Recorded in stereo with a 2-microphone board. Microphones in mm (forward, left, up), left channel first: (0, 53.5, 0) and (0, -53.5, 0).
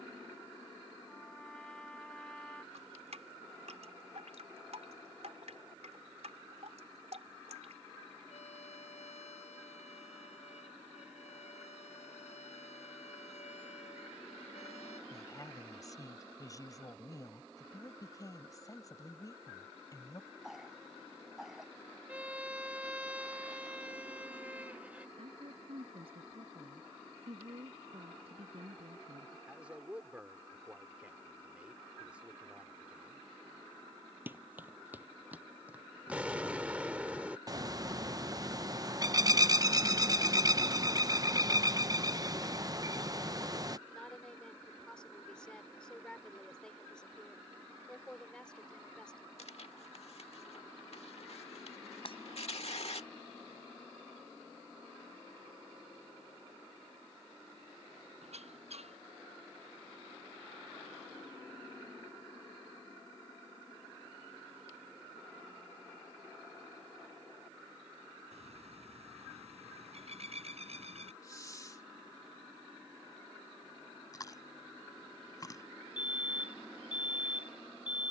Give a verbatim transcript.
Having received his usual meal, the bird became sensibly weaker and looked After its conference with Pepper, he hurried back to begin bluffing. As a wood bird, inquired the captain of the mate, who was looking on at the game. Not an amen could possibly be said so rapidly as they had disappeared, wherefore the master did her best to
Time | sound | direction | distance
1.1 | a trumpet | 5° left (ahead or behind) | ?
2.7 | dripping | 75° right (ahead or behind) | ?
8.3 | a violin | 80° left | ?
15.1 | a woman speaking | 30° left (ahead or behind) | ?
20.4 | a cough | 5° right (ahead or behind) | ?
22.1 | a violin | 10° right (ahead or behind) | ?
25.2 | a woman speaking | 55° right (ahead or behind) | ?
29.5 | a man speaking | 10° right (ahead or behind) | ?
34.3 | running footsteps | 20° right (ahead or behind) | ?
36.1 | an explosion | 10° right (ahead or behind) | ?
37.5 | a bird | 35° right (ahead or behind) | ?
43.9 | a woman speaking | 5° left (ahead or behind) | ?
49.4 | tearing paper | 65° left (ahead or behind) | ?
52.0 | breaking glass | 55° left (ahead or behind) | ?
58.2 | a squeak | 70° right (ahead or behind) | ?
68.3 | a bird | 65° right (ahead or behind) | ?
71.2 | a hiss | 30° left (ahead or behind) | ?
74.1 | chewing | 35° left (ahead or behind) | ?
76.0 | a fire alarm | 10° right (ahead or behind) | ?